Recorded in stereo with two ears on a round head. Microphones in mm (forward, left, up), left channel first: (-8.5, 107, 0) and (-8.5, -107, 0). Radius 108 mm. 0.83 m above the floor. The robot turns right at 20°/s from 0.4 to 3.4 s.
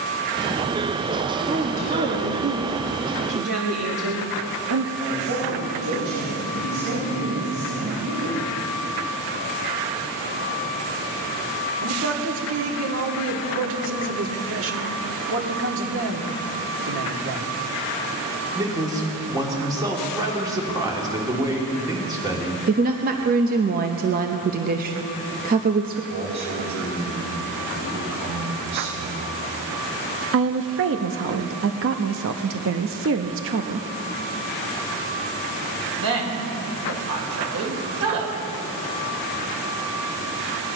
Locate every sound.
1.5 s a woman speaking: 150° right, 1.5 m; by 4.9 s 110° right, 1.5 m
5.0 s a man speaking: 70° right (ahead or behind), 5.5 m
11.8 s a man speaking: 55° right (ahead or behind), 1.9 m
18.6 s a man speaking: 15° right (ahead or behind), 2.5 m
22.7 s a woman speaking: 35° right (ahead or behind), 0.7 m
26.1 s a man speaking: 65° right (ahead or behind), 4 m
30.3 s a woman speaking: 55° right (ahead or behind), 0.8 m
36.0 s a woman speaking: 65° right (ahead or behind), 4 m